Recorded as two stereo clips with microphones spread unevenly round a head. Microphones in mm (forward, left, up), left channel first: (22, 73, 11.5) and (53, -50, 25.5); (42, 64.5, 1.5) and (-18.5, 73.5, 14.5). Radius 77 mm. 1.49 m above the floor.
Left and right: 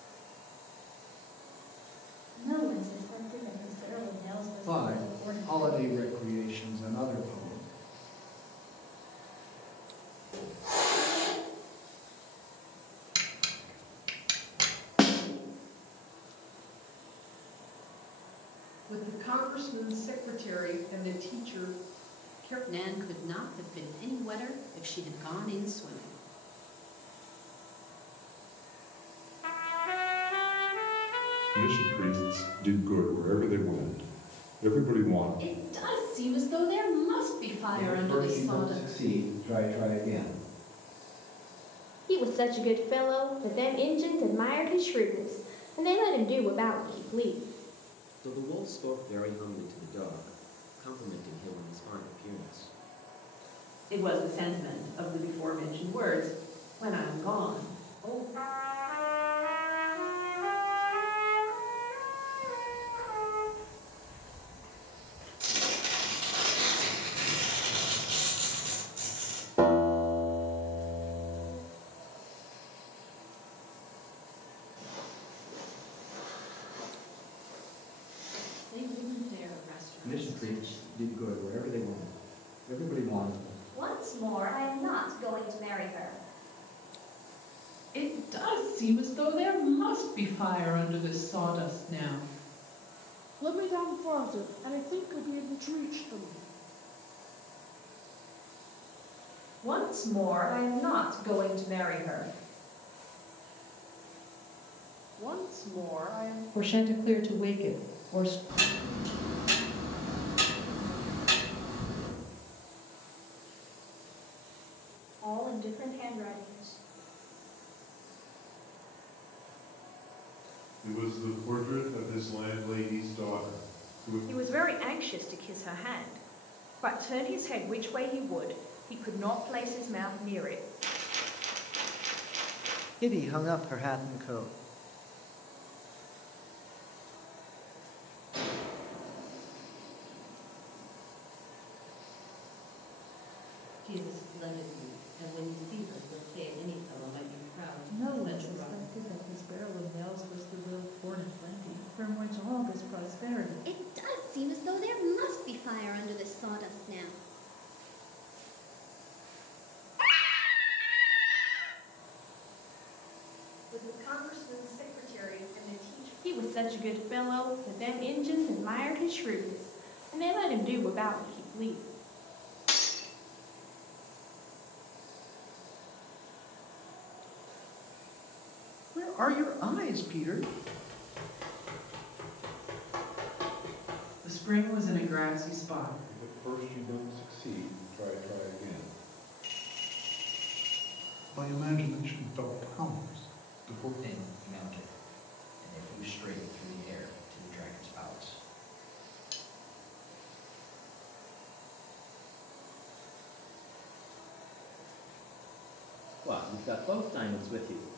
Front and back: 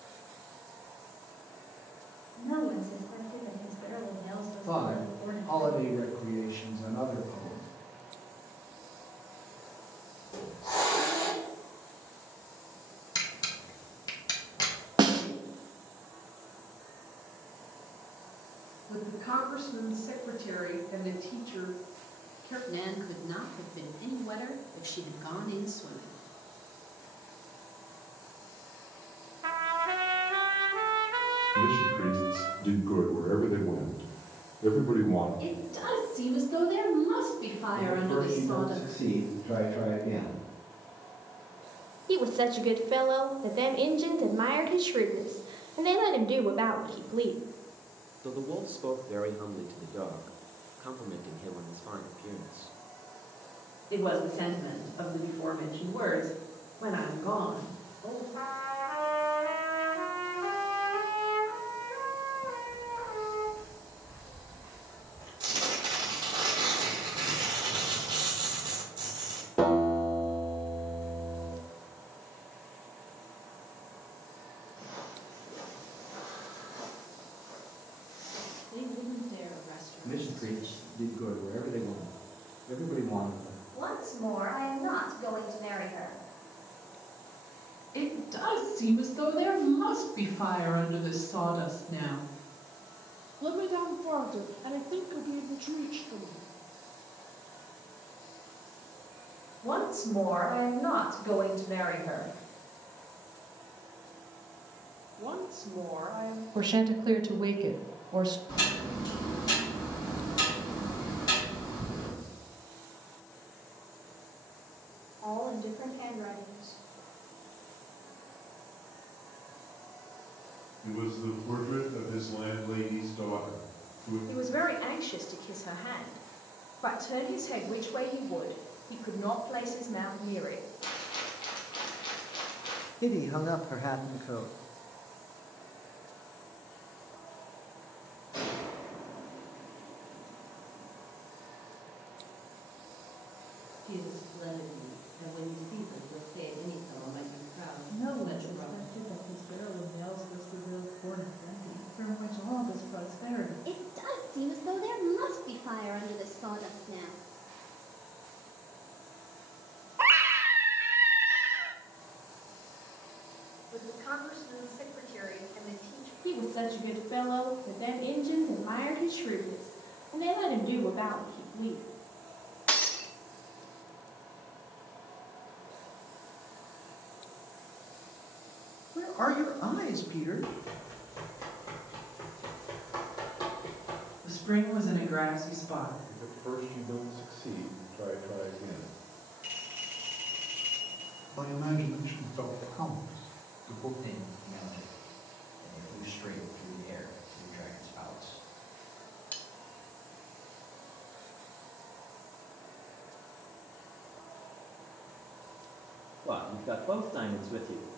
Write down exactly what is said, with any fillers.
Five, holiday recreations and other poems. With the congressman's secretary and the teacher, Nan could not have been any wetter if she had gone in swimming. Mission priests did good wherever they went. Everybody wanted. It does seem as though there must be fire under the sawdust. If you don't succeed, try, try again. He was such a good fellow that them Injuns admired his shrewdness, and they let him do about what he pleased. Though the wolf spoke very humbly to the dog, complimenting him on his fine appearance. It was the sentiment of the before-mentioned words, when I am gone. Oh. Mission priests did good wherever they went. Everybody wanted them. Once more, I am not going to marry her. It does seem as though there must be fire under this sawdust now. Let me down farther, and I think I'll be able to reach them. Once more, I am not going to marry her. Once more, I am... For Chanticleer to waken, or... All in different handwritings. It was the portrait of his landlady's daughter. He was very anxious to kiss her hand, but turn his head which way he would, he could not place his mouth near it. Kitty hung up her hat and coat. She is a splendid youth, and when you see her, you'll say any fellow might be proud. No one suspected that this barrel of nails was the real Fort and Plenty, from which all this prosperity. It does seem as though there must be fire under this sawdust now. With the congressman's secretary and the teacher. He was such a good fellow that them Injuns admired his shrewdness, and they let him do about what he pleased. Where are your eyes, Peter? The spring was in a grassy spot. If at first you don't succeed, try, try again. My imagination felt powerless. The book then mounted, and it flew straight through the air to the dragon's palace. Well, you've got both diamonds with you.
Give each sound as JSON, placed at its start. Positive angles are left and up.
{"t": 2.4, "sound": "a woman speaking", "azimuth_deg": -15, "distance_m": 2.0}
{"t": 4.7, "sound": "a man speaking", "azimuth_deg": 15, "distance_m": 1.9}
{"t": 10.2, "sound": "a hiss", "azimuth_deg": -5, "distance_m": 3.0}
{"t": 13.2, "sound": "a camera shutter", "azimuth_deg": -35, "distance_m": 0.7}
{"t": 15.0, "sound": "a snare drum", "azimuth_deg": -170, "distance_m": 0.6}
{"t": 18.9, "sound": "a woman speaking", "azimuth_deg": -35, "distance_m": 2.5}
{"t": 22.7, "sound": "a woman speaking", "azimuth_deg": 20, "distance_m": 1.5}
{"t": 29.4, "sound": "a trumpet", "azimuth_deg": 150, "distance_m": 0.5}
{"t": 31.6, "sound": "a man speaking", "azimuth_deg": -50, "distance_m": 1.2}
{"t": 35.4, "sound": "a woman speaking", "azimuth_deg": -25, "distance_m": 3.5}
{"t": 37.8, "sound": "a man speaking", "azimuth_deg": -35, "distance_m": 2.0}
{"t": 42.1, "sound": "a woman speaking", "azimuth_deg": 170, "distance_m": 0.7}
{"t": 48.2, "sound": "a man speaking", "azimuth_deg": 105, "distance_m": 1.0}
{"t": 53.9, "sound": "a woman speaking", "azimuth_deg": -10, "distance_m": 3.5}
{"t": 58.3, "sound": "a trumpet", "azimuth_deg": -25, "distance_m": 3.0}
{"t": 62.4, "sound": "footsteps", "azimuth_deg": 135, "distance_m": 1.7}
{"t": 65.4, "sound": "tearing paper", "azimuth_deg": -135, "distance_m": 0.8}
{"t": 69.6, "sound": "a guitar", "azimuth_deg": -105, "distance_m": 1.2}
{"t": 74.8, "sound": "footsteps", "azimuth_deg": -40, "distance_m": 2.0}
{"t": 78.7, "sound": "a woman speaking", "azimuth_deg": -5, "distance_m": 3.0}
{"t": 80.0, "sound": "a man speaking", "azimuth_deg": 15, "distance_m": 1.8}
{"t": 83.7, "sound": "a woman speaking", "azimuth_deg": -10, "distance_m": 3.5}
{"t": 87.9, "sound": "a woman speaking", "azimuth_deg": 25, "distance_m": 2.5}
{"t": 93.4, "sound": "a woman speaking", "azimuth_deg": -145, "distance_m": 0.6}
{"t": 99.6, "sound": "a woman speaking", "azimuth_deg": 20, "distance_m": 1.9}
{"t": 105.2, "sound": "a woman speaking", "azimuth_deg": -150, "distance_m": 0.6}
{"t": 106.5, "sound": "a woman speaking", "azimuth_deg": 160, "distance_m": 0.8}
{"t": 108.5, "sound": "ticking", "azimuth_deg": -20, "distance_m": 2.0}
{"t": 115.2, "sound": "a woman speaking", "azimuth_deg": -5, "distance_m": 3.5}
{"t": 120.8, "sound": "a man speaking", "azimuth_deg": -5, "distance_m": 2.5}
{"t": 124.3, "sound": "a man speaking", "azimuth_deg": 5, "distance_m": 1.1}
{"t": 130.8, "sound": "a rattle", "azimuth_deg": -45, "distance_m": 0.7}
{"t": 133.0, "sound": "a man speaking", "azimuth_deg": 20, "distance_m": 0.6}
{"t": 138.3, "sound": "a gunshot", "azimuth_deg": -25, "distance_m": 1.9}
{"t": 143.8, "sound": "a woman speaking", "azimuth_deg": -40, "distance_m": 2.5}
{"t": 147.9, "sound": "a woman speaking", "azimuth_deg": -10, "distance_m": 0.9}
{"t": 153.7, "sound": "a woman speaking", "azimuth_deg": -120, "distance_m": 0.6}
{"t": 160.0, "sound": "a scream", "azimuth_deg": 115, "distance_m": 0.6}
{"t": 163.7, "sound": "a woman speaking", "azimuth_deg": 60, "distance_m": 1.6}
{"t": 166.2, "sound": "a woman speaking", "azimuth_deg": 10, "distance_m": 1.6}
{"t": 172.7, "sound": "breaking glass", "azimuth_deg": 65, "distance_m": 1.4}
{"t": 178.9, "sound": "a man speaking", "azimuth_deg": 25, "distance_m": 1.2}
{"t": 180.4, "sound": "running footsteps", "azimuth_deg": 10, "distance_m": 1.7}
{"t": 184.2, "sound": "a woman speaking", "azimuth_deg": -10, "distance_m": 3.0}
{"t": 186.1, "sound": "a man speaking", "azimuth_deg": -135, "distance_m": 0.9}
{"t": 189.4, "sound": "a bell", "azimuth_deg": 120, "distance_m": 0.9}
{"t": 191.3, "sound": "a man speaking", "azimuth_deg": 20, "distance_m": 1.9}
{"t": 194.0, "sound": "a man speaking", "azimuth_deg": 15, "distance_m": 3.0}
{"t": 199.3, "sound": "cutlery clinking", "azimuth_deg": 60, "distance_m": 1.1}
{"t": 206.2, "sound": "a man speaking", "azimuth_deg": -135, "distance_m": 0.6}